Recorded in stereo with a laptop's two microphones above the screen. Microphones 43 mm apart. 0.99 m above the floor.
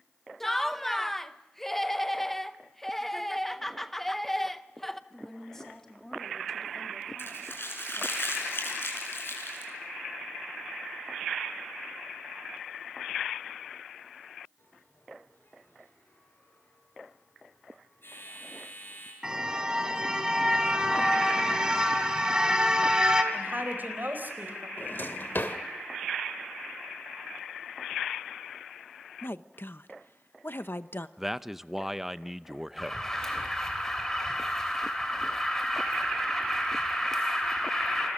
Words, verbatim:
Schau mal! The women sat in order to defend their cause. And how did you know, Steve? My God, what have I done? That is why I need your help.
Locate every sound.
0.4 s laughter: 10° left (ahead or behind), 0.7 m
5.1 s a woman speaking: 15° left (ahead or behind), 2 m
7.2 s crumpling: 65° left (ahead or behind), 5 m
14.6 s a bell: 60° left (ahead or behind), 6.5 m
19.2 s a car horn: 20° right (ahead or behind), 3 m
23.3 s a woman speaking: 50° right (ahead or behind), 4 m
24.8 s a drawer: 50° left (ahead or behind), 2 m
29.2 s a woman speaking: 55° left (ahead or behind), 0.8 m
31.2 s a man speaking: 10° right (ahead or behind), 0.7 m
32.8 s an alarm: 15° left (ahead or behind), 3 m